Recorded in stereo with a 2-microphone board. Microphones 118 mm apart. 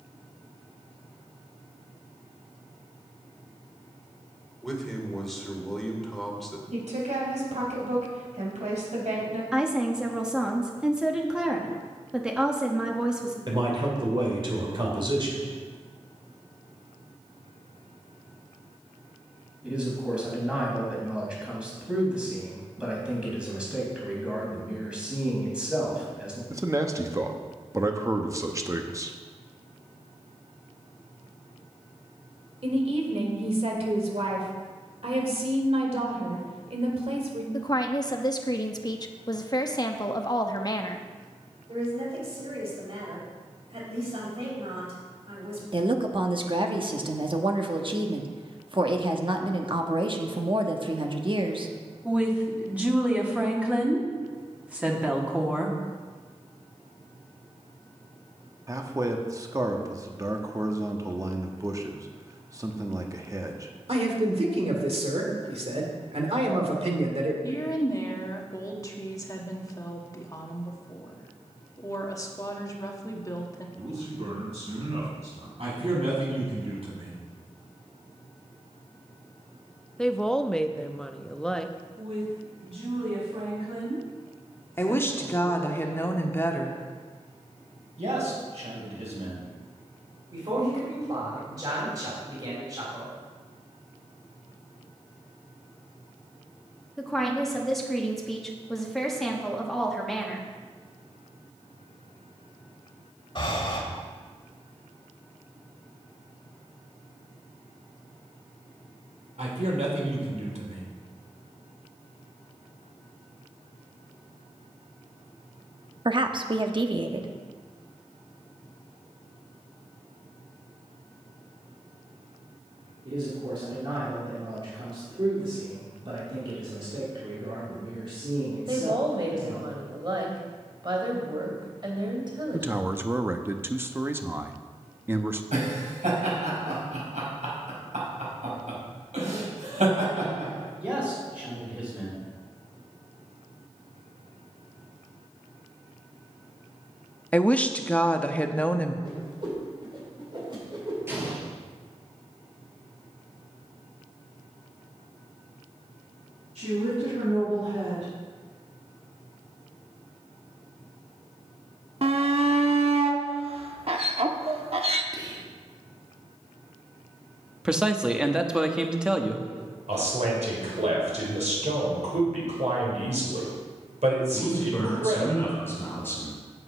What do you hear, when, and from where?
4.6 s a man speaking: centre (ahead or behind), 2 m
6.7 s a woman speaking: 80° right, 3.5 m
9.5 s a woman speaking: 5° right (ahead or behind), 1.0 m
13.5 s a man speaking: 45° right (ahead or behind), 2.5 m
19.6 s a man speaking: 10° right (ahead or behind), 3.5 m
26.5 s a man speaking: 25° right (ahead or behind), 0.8 m
32.6 s a woman speaking: 60° right (ahead or behind), 2 m
37.5 s a woman speaking: 35° left (ahead or behind), 0.7 m
41.7 s a woman speaking: 55° right (ahead or behind), 4 m
45.7 s a woman speaking: 45° right (ahead or behind), 1.0 m
52.0 s a woman speaking: 10° right (ahead or behind), 1.4 m
58.7 s a man speaking: 25° right (ahead or behind), 1.0 m
63.9 s a man speaking: 55° right (ahead or behind), 1.9 m
67.4 s a woman speaking: 30° left (ahead or behind), 1.3 m
73.8 s a man speaking: 65° right (ahead or behind), 4 m
75.6 s a man speaking: 55° right (ahead or behind), 5 m
80.0 s a woman speaking: 5° left (ahead or behind), 0.5 m
82.0 s a woman speaking: 60° right (ahead or behind), 5 m
84.8 s a woman speaking: 20° left (ahead or behind), 1.2 m
88.0 s a man speaking: 65° right (ahead or behind), 3.5 m
90.3 s a man speaking: 45° right (ahead or behind), 3 m
97.0 s a woman speaking: centre (ahead or behind), 1.3 m
103.3 s breathing: 40° left (ahead or behind), 1.2 m
109.4 s a man speaking: 70° right (ahead or behind), 2.5 m
116.0 s a woman speaking: 40° right (ahead or behind), 0.8 m
123.0 s a man speaking: 45° right (ahead or behind), 2 m
128.7 s a woman speaking: 40° right (ahead or behind), 3 m
132.5 s a man speaking: 20° right (ahead or behind), 0.6 m
135.5 s laughter: 80° right, 4.5 m
140.8 s a man speaking: 10° right (ahead or behind), 3.5 m
147.3 s a woman speaking: 10° left (ahead or behind), 0.7 m
149.1 s a whoosh: 40° right (ahead or behind), 2.5 m
151.1 s an explosion: 20° right (ahead or behind), 4 m
156.6 s a woman speaking: 60° right (ahead or behind), 5 m
162.0 s a shout: 55° right (ahead or behind), 1.1 m
165.1 s whispering: 30° right (ahead or behind), 1.2 m
167.7 s a man speaking: 5° right (ahead or behind), 0.8 m
169.9 s a man speaking: 70° right (ahead or behind), 3.5 m
174.3 s a man speaking: 20° left (ahead or behind), 3 m